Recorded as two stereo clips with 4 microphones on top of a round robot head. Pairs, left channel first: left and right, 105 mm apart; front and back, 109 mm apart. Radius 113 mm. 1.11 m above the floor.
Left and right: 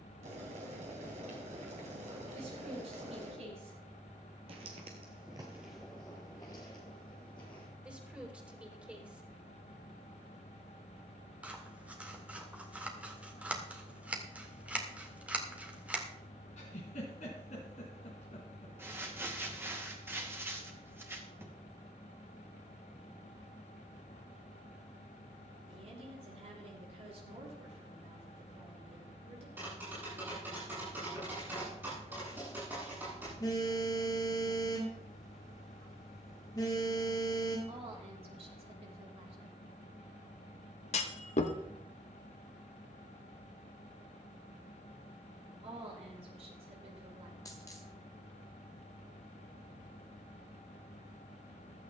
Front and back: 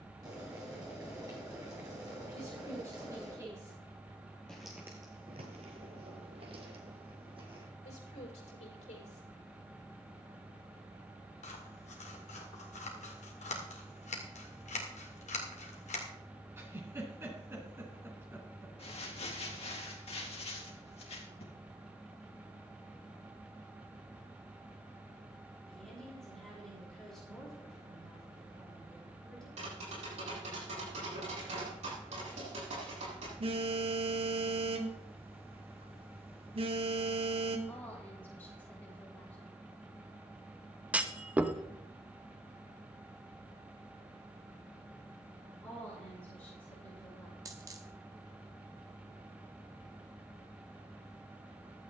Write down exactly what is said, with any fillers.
Sports in case. Sports in case. The Indians inhabiting the coast northward from the mouth of the Columbia were depicted as being all Anna's wishes had been forgotten. All Anna's wishes had been forgotten.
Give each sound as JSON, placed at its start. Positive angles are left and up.
{"t": 0.2, "sound": "boiling", "azimuth_deg": -110, "distance_m": 3.0}
{"t": 2.3, "sound": "a woman speaking", "azimuth_deg": -110, "distance_m": 8.5}
{"t": 4.5, "sound": "footsteps", "azimuth_deg": -80, "distance_m": 1.5}
{"t": 7.8, "sound": "a woman speaking", "azimuth_deg": -15, "distance_m": 4.0}
{"t": 11.4, "sound": "scissors", "azimuth_deg": -15, "distance_m": 2.0}
{"t": 16.6, "sound": "a giggle", "azimuth_deg": 115, "distance_m": 2.5}
{"t": 18.8, "sound": "crumpling", "azimuth_deg": -25, "distance_m": 2.5}
{"t": 25.7, "sound": "a woman speaking", "azimuth_deg": -85, "distance_m": 5.5}
{"t": 29.6, "sound": "tapping", "azimuth_deg": -165, "distance_m": 8.0}
{"t": 33.4, "sound": "a phone buzzing", "azimuth_deg": 155, "distance_m": 1.5}
{"t": 37.7, "sound": "a woman speaking", "azimuth_deg": -70, "distance_m": 3.5}
{"t": 40.9, "sound": "a clunk", "azimuth_deg": 105, "distance_m": 1.0}
{"t": 45.6, "sound": "a woman speaking", "azimuth_deg": -80, "distance_m": 6.0}
{"t": 47.5, "sound": "a dropped coin", "azimuth_deg": 150, "distance_m": 0.6}